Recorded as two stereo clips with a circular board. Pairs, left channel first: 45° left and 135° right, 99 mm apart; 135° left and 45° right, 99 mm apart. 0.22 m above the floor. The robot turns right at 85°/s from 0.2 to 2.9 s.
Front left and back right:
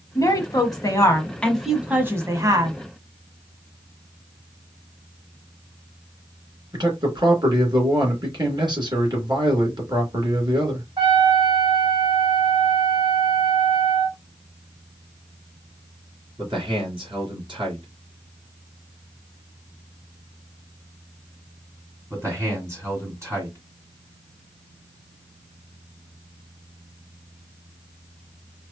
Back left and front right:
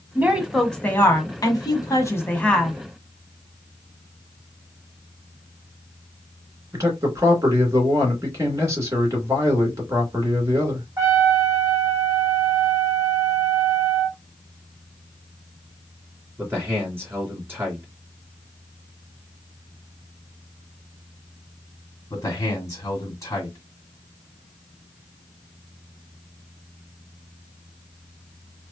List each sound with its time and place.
0.1 s a woman speaking: 15° left, 1.2 m; by 2.8 s 130° right, 1.2 m
6.7 s a man speaking: 100° right, 2.5 m
11.0 s a trumpet: 105° right, 2.5 m
16.4 s a man speaking: 110° right, 3 m
22.1 s a man speaking: straight behind, 2 m